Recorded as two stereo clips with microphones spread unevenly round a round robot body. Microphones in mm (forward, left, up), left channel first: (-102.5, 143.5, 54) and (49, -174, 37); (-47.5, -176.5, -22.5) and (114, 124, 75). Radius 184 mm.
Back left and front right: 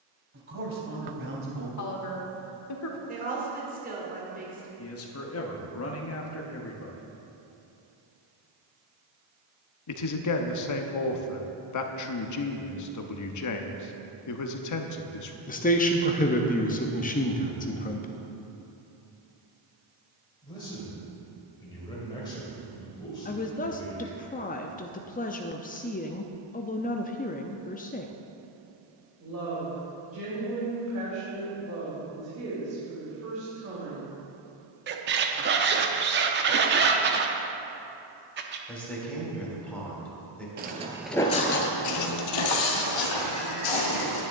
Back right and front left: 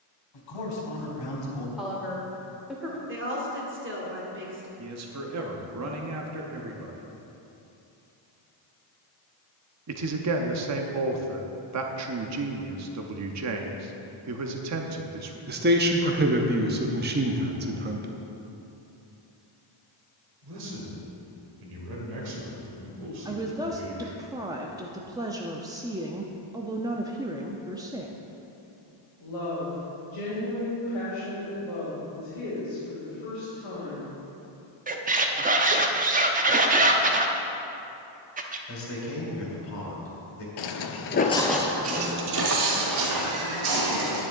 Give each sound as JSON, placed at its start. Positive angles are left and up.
{"t": 0.3, "sound": "a man speaking", "azimuth_deg": -120, "distance_m": 3.5}
{"t": 1.8, "sound": "a woman speaking", "azimuth_deg": 155, "distance_m": 1.5}
{"t": 3.1, "sound": "a woman speaking", "azimuth_deg": 0, "distance_m": 2.0}
{"t": 4.8, "sound": "a man speaking", "azimuth_deg": 100, "distance_m": 1.1}
{"t": 9.9, "sound": "a man speaking", "azimuth_deg": 110, "distance_m": 0.8}
{"t": 15.5, "sound": "a man speaking", "azimuth_deg": 120, "distance_m": 0.8}
{"t": 20.4, "sound": "a man speaking", "azimuth_deg": 35, "distance_m": 2.5}
{"t": 23.2, "sound": "a woman speaking", "azimuth_deg": 165, "distance_m": 0.5}
{"t": 29.2, "sound": "a woman speaking", "azimuth_deg": -110, "distance_m": 3.0}
{"t": 34.9, "sound": "a squeak", "azimuth_deg": -15, "distance_m": 0.8}
{"t": 38.7, "sound": "a man speaking", "azimuth_deg": -155, "distance_m": 2.5}
{"t": 40.6, "sound": "footsteps", "azimuth_deg": -115, "distance_m": 0.7}